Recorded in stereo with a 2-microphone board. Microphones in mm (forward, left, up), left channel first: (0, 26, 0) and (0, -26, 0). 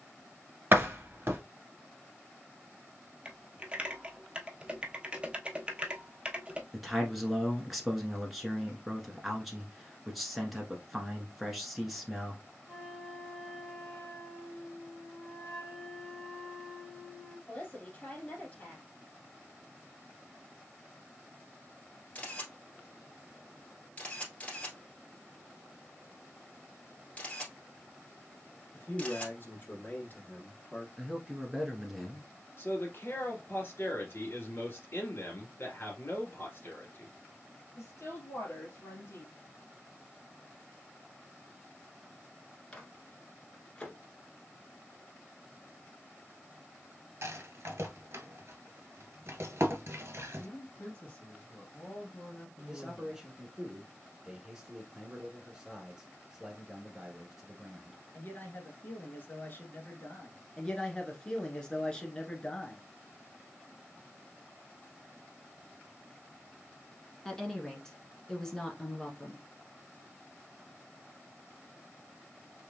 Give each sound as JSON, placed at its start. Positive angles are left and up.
{"t": 0.7, "sound": "a door slam", "side_deg": -45, "distance_m": 1.2}
{"t": 3.2, "sound": "typing on a keyboard", "side_deg": -25, "distance_m": 0.7}
{"t": 6.7, "sound": "a man speaking", "side_deg": 0, "distance_m": 1.2}
{"t": 12.7, "sound": "a flute", "side_deg": 10, "distance_m": 1.8}
{"t": 17.5, "sound": "a woman speaking", "side_deg": 25, "distance_m": 2.5}
{"t": 22.1, "sound": "a camera shutter", "side_deg": 30, "distance_m": 2.0}
{"t": 28.7, "sound": "a man speaking", "side_deg": 40, "distance_m": 1.5}
{"t": 31.0, "sound": "a man speaking", "side_deg": 0, "distance_m": 1.2}
{"t": 32.6, "sound": "a man speaking", "side_deg": 50, "distance_m": 2.0}
{"t": 37.8, "sound": "a woman speaking", "side_deg": 55, "distance_m": 2.0}
{"t": 42.7, "sound": "a microwave", "side_deg": 20, "distance_m": 1.2}
{"t": 47.2, "sound": "a rattle", "side_deg": -55, "distance_m": 1.1}
{"t": 50.4, "sound": "a woman speaking", "side_deg": 30, "distance_m": 2.5}
{"t": 52.7, "sound": "a man speaking", "side_deg": -15, "distance_m": 1.3}
{"t": 58.1, "sound": "a man speaking", "side_deg": 40, "distance_m": 1.6}
{"t": 60.6, "sound": "a man speaking", "side_deg": 20, "distance_m": 1.4}
{"t": 67.2, "sound": "a woman speaking", "side_deg": 15, "distance_m": 1.2}